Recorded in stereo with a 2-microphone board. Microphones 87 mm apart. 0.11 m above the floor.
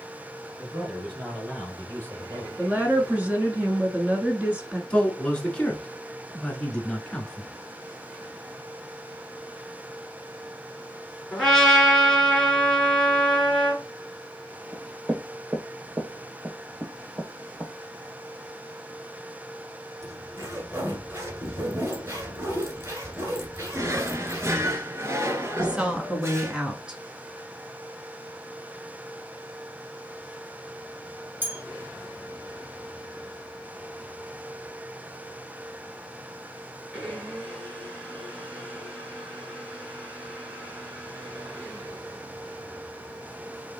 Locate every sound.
0.6 s a man speaking: 15° right (ahead or behind), 2.5 m; by 2.5 s 35° right (ahead or behind), 2.0 m
2.6 s a woman speaking: 15° right (ahead or behind), 1.1 m
4.9 s a man speaking: 10° left (ahead or behind), 1.4 m
11.3 s a trumpet: 5° left (ahead or behind), 1.8 m
14.7 s knocking: 25° right (ahead or behind), 2.5 m
20.0 s a zipper: 30° right (ahead or behind), 1.8 m
23.7 s a drawer: 30° right (ahead or behind), 0.9 m
25.6 s a woman speaking: 10° right (ahead or behind), 1.2 m
31.4 s a bell: 20° right (ahead or behind), 1.4 m
36.9 s a blender: 20° right (ahead or behind), 2.5 m